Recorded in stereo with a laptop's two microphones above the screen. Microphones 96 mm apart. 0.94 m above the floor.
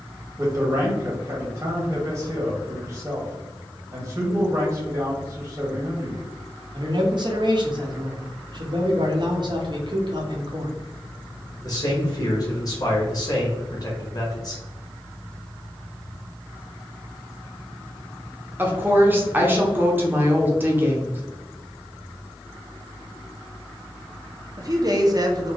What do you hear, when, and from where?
0.4 s a man speaking: 25° right (ahead or behind), 1.3 m
6.7 s a man speaking: 50° right (ahead or behind), 0.9 m
11.6 s a man speaking: 40° left (ahead or behind), 1.2 m
18.6 s a woman speaking: 20° right (ahead or behind), 0.7 m
24.6 s a man speaking: 40° right (ahead or behind), 0.6 m